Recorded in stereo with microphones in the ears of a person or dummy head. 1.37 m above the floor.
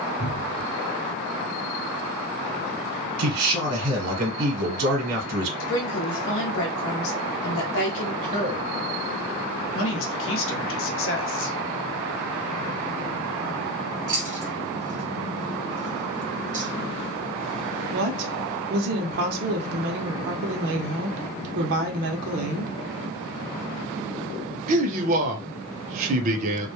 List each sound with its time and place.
0.2 s a cupboard door: 75° left (ahead or behind), 1.0 m
3.2 s a man speaking: 80° right, 1.0 m
5.6 s a woman speaking: 85° left, 0.6 m
8.2 s a man speaking: 25° right (ahead or behind), 1.1 m
9.8 s a woman speaking: 60° left (ahead or behind), 0.7 m
14.1 s chewing: 5° left (ahead or behind), 1.2 m
17.9 s a woman speaking: 50° right (ahead or behind), 0.6 m
24.7 s a man speaking: 40° right (ahead or behind), 0.6 m